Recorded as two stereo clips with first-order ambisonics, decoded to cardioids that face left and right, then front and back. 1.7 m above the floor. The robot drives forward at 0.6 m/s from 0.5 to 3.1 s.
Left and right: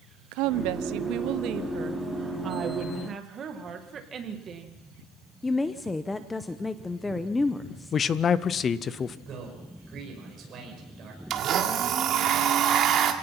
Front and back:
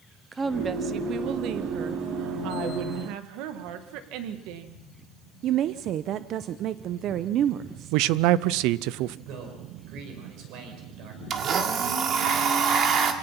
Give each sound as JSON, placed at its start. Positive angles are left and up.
{"t": 0.3, "sound": "a woman speaking", "azimuth_deg": -105, "distance_m": 0.9}
{"t": 5.4, "sound": "a woman speaking", "azimuth_deg": 165, "distance_m": 0.6}
{"t": 7.9, "sound": "a man speaking", "azimuth_deg": 155, "distance_m": 0.6}
{"t": 9.3, "sound": "a man speaking", "azimuth_deg": -145, "distance_m": 6.0}
{"t": 11.3, "sound": "a blender", "azimuth_deg": -135, "distance_m": 1.8}